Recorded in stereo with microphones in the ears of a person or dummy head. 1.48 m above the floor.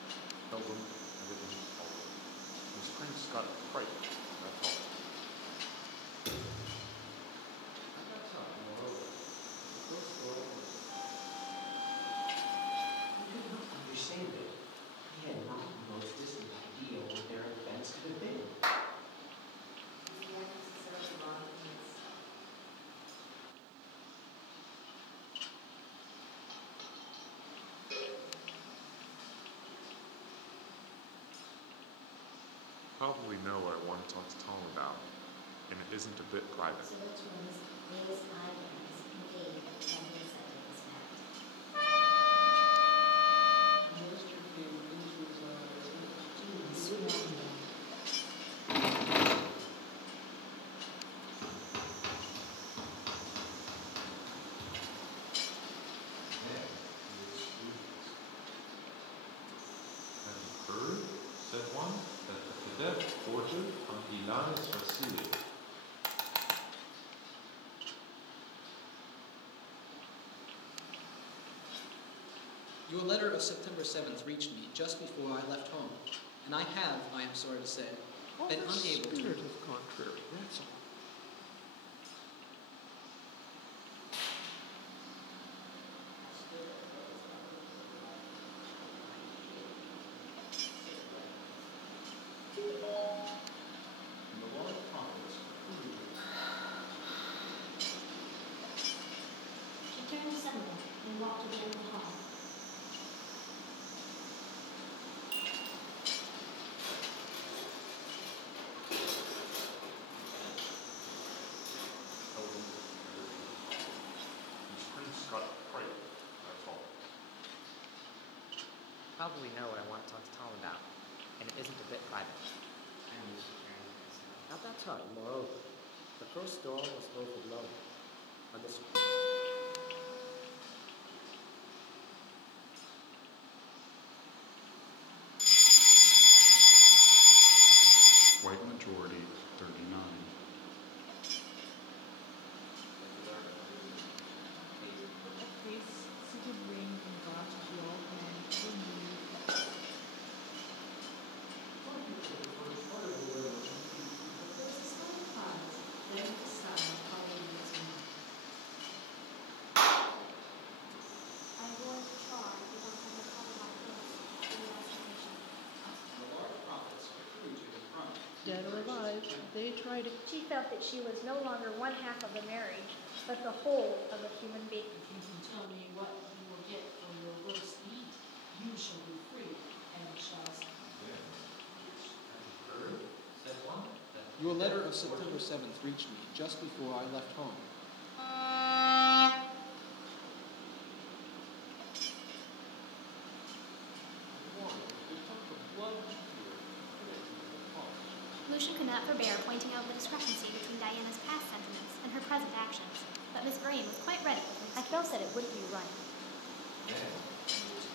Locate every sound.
0.5 s a man speaking: 20° right (ahead or behind), 0.7 m
6.2 s a thud: 70° right (ahead or behind), 4 m
7.9 s a man speaking: 80° right, 0.9 m
10.9 s a flute: 40° right (ahead or behind), 1.2 m
13.2 s a woman speaking: 15° right (ahead or behind), 3.5 m
18.6 s a clap: 20° right (ahead or behind), 1.3 m
20.1 s a man speaking: 30° right (ahead or behind), 2.5 m
26.5 s a dropped coin: 20° right (ahead or behind), 1.8 m
27.9 s a cowbell: 50° right (ahead or behind), 3 m
33.0 s a man speaking: 80° right, 0.5 m
36.8 s a woman speaking: 65° right (ahead or behind), 3.5 m
41.7 s a trumpet: 15° left (ahead or behind), 2.5 m
43.9 s a woman speaking: 35° right (ahead or behind), 1.4 m
46.4 s a woman speaking: 30° left (ahead or behind), 1.6 m
48.7 s a rattle: 10° left (ahead or behind), 0.5 m
51.4 s hammering: 60° right (ahead or behind), 2 m
56.3 s a man speaking: 65° right (ahead or behind), 1.9 m
60.2 s a man speaking: 30° right (ahead or behind), 0.9 m
64.6 s typing on a keyboard: 20° right (ahead or behind), 0.6 m
72.9 s a man speaking: 60° left (ahead or behind), 0.9 m
78.4 s a woman speaking: 50° left (ahead or behind), 0.5 m
84.1 s a gunshot: 50° left (ahead or behind), 1.1 m
86.2 s a man speaking: 65° right (ahead or behind), 2.5 m
92.6 s a ringtone: 15° left (ahead or behind), 1.5 m
94.3 s a man speaking: 35° left (ahead or behind), 1.3 m
96.1 s breathing: 10° right (ahead or behind), 1.7 m
99.9 s a woman speaking: 35° right (ahead or behind), 1.3 m
105.3 s a chime: 30° right (ahead or behind), 0.9 m
106.8 s a drawer: 45° left (ahead or behind), 2.5 m
112.3 s a man speaking: 15° left (ahead or behind), 1.5 m
119.2 s a man speaking: 15° left (ahead or behind), 0.6 m
123.1 s a man speaking: 85° right, 2.5 m
124.5 s a man speaking: 10° left (ahead or behind), 0.8 m
128.9 s a guitar: 80° left, 1.1 m
135.4 s a fire alarm: 5° left (ahead or behind), 0.7 m
138.4 s a man speaking: 60° left (ahead or behind), 0.6 m
143.0 s a man speaking: 20° right (ahead or behind), 2.5 m
145.4 s a woman speaking: 35° left (ahead or behind), 0.6 m
149.5 s a clink: 50° right (ahead or behind), 0.7 m
151.8 s a man speaking: 10° right (ahead or behind), 1.5 m
154.6 s a woman speaking: 70° right (ahead or behind), 1.8 m
159.8 s a clap: 65° right (ahead or behind), 0.6 m
161.6 s a woman speaking: 20° left (ahead or behind), 1.6 m
166.1 s a man speaking: 75° right (ahead or behind), 3 m
168.4 s a woman speaking: 15° left (ahead or behind), 0.6 m
170.3 s a woman speaking: 10° right (ahead or behind), 0.6 m
174.9 s a woman speaking: 35° right (ahead or behind), 2.5 m
180.8 s a man speaking: 35° right (ahead or behind), 3.5 m
182.3 s a man speaking: 55° right (ahead or behind), 2.5 m
184.4 s a man speaking: 20° left (ahead or behind), 0.6 m
188.2 s a violin: 25° left (ahead or behind), 0.8 m
194.3 s a man speaking: 30° right (ahead or behind), 0.8 m
198.5 s a woman speaking: 80° right, 0.7 m
204.8 s a woman speaking: 5° right (ahead or behind), 0.6 m
206.8 s a man speaking: 70° left (ahead or behind), 1.9 m